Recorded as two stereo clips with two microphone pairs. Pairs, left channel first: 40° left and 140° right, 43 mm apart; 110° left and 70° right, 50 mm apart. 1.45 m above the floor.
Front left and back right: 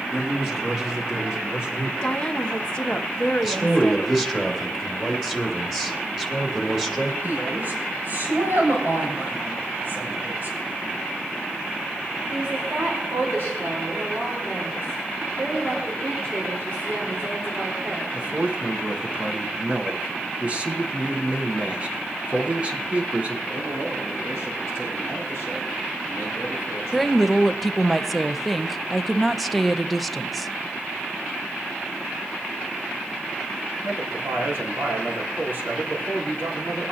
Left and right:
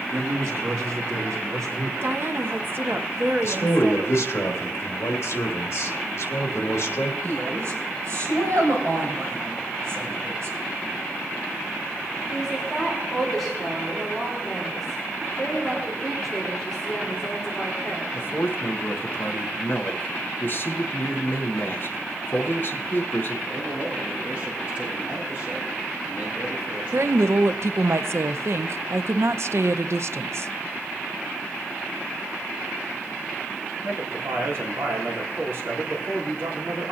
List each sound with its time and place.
0.1 s a man speaking: 80° right, 1.6 m; by 1.9 s 90° right, 4 m
2.0 s a woman speaking: 30° right, 0.7 m
3.4 s a man speaking: 140° left, 2 m
7.2 s a woman speaking: 100° right, 7 m
12.3 s a woman speaking: 165° right, 4 m
18.1 s a man speaking: 160° left, 0.9 m
23.5 s a man speaking: 135° right, 4.5 m
26.9 s a woman speaking: 50° right, 0.6 m
33.8 s a man speaking: 105° right, 3.5 m